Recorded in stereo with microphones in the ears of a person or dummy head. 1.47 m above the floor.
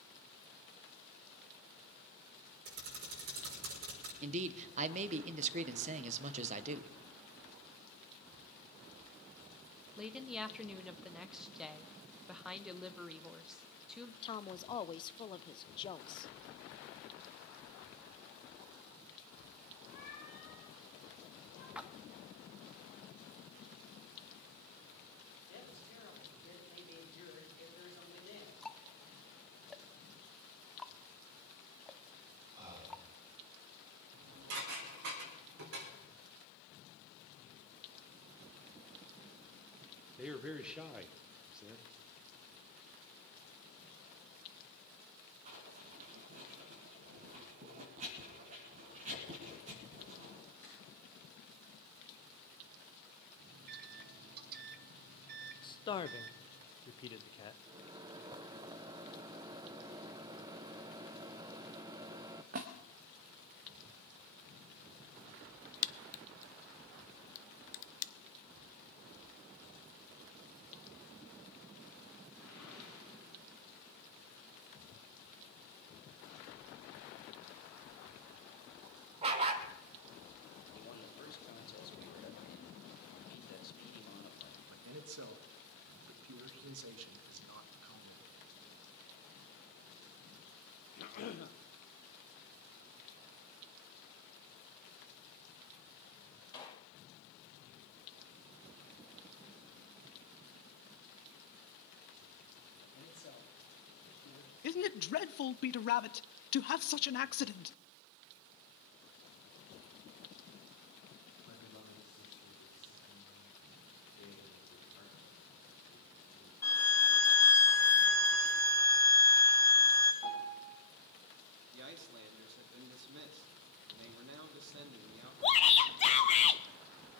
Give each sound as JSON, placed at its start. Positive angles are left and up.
{"t": 2.6, "sound": "typing on a keyboard", "side_deg": -55, "distance_m": 6.0}
{"t": 4.2, "sound": "a man speaking", "side_deg": -40, "distance_m": 0.9}
{"t": 10.0, "sound": "a woman speaking", "side_deg": 0, "distance_m": 0.8}
{"t": 14.2, "sound": "a woman speaking", "side_deg": 25, "distance_m": 0.6}
{"t": 19.9, "sound": "a cat meowing", "side_deg": 60, "distance_m": 9.5}
{"t": 21.8, "sound": "a splash", "side_deg": -5, "distance_m": 0.5}
{"t": 25.5, "sound": "a man speaking", "side_deg": 55, "distance_m": 5.0}
{"t": 28.6, "sound": "ticking", "side_deg": 5, "distance_m": 0.6}
{"t": 32.5, "sound": "breathing", "side_deg": -20, "distance_m": 2.0}
{"t": 34.1, "sound": "dishes clattering", "side_deg": -65, "distance_m": 3.5}
{"t": 40.2, "sound": "a man speaking", "side_deg": -5, "distance_m": 1.1}
{"t": 45.5, "sound": "writing", "side_deg": -35, "distance_m": 3.5}
{"t": 50.6, "sound": "crushing", "side_deg": 15, "distance_m": 9.0}
{"t": 53.5, "sound": "a microwave", "side_deg": -55, "distance_m": 0.9}
{"t": 55.6, "sound": "a man speaking", "side_deg": 25, "distance_m": 0.8}
{"t": 57.7, "sound": "a microwave", "side_deg": -15, "distance_m": 0.6}
{"t": 62.5, "sound": "a splash", "side_deg": -40, "distance_m": 1.0}
{"t": 65.8, "sound": "a crack", "side_deg": 45, "distance_m": 0.7}
{"t": 72.3, "sound": "a whoosh", "side_deg": 20, "distance_m": 8.5}
{"t": 79.2, "sound": "a dog barking", "side_deg": -35, "distance_m": 1.2}
{"t": 80.7, "sound": "a man speaking", "side_deg": 50, "distance_m": 2.5}
{"t": 84.7, "sound": "a man speaking", "side_deg": -80, "distance_m": 1.6}
{"t": 91.0, "sound": "a cough", "side_deg": 50, "distance_m": 0.9}
{"t": 96.5, "sound": "a gunshot", "side_deg": 20, "distance_m": 2.0}
{"t": 102.8, "sound": "a man speaking", "side_deg": 60, "distance_m": 3.0}
{"t": 104.6, "sound": "a man speaking", "side_deg": 55, "distance_m": 0.6}
{"t": 111.5, "sound": "a man speaking", "side_deg": 60, "distance_m": 3.5}
{"t": 116.6, "sound": "a violin", "side_deg": 15, "distance_m": 1.2}
{"t": 120.2, "sound": "a piano", "side_deg": -20, "distance_m": 3.0}
{"t": 121.7, "sound": "a man speaking", "side_deg": -65, "distance_m": 2.0}
{"t": 125.4, "sound": "a shout", "side_deg": 40, "distance_m": 0.9}